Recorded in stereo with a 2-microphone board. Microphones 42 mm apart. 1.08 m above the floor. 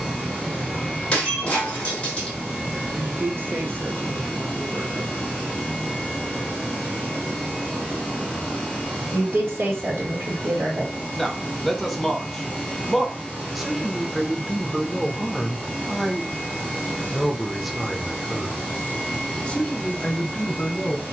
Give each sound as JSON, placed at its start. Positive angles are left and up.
{"t": 1.1, "sound": "breaking glass", "side_deg": 30, "distance_m": 1.8}
{"t": 2.9, "sound": "a woman speaking", "side_deg": -55, "distance_m": 0.7}
{"t": 9.1, "sound": "a woman speaking", "side_deg": -75, "distance_m": 1.6}
{"t": 11.2, "sound": "a man speaking", "side_deg": 0, "distance_m": 0.9}
{"t": 13.6, "sound": "a man speaking", "side_deg": -5, "distance_m": 0.6}
{"t": 19.5, "sound": "a man speaking", "side_deg": 25, "distance_m": 0.8}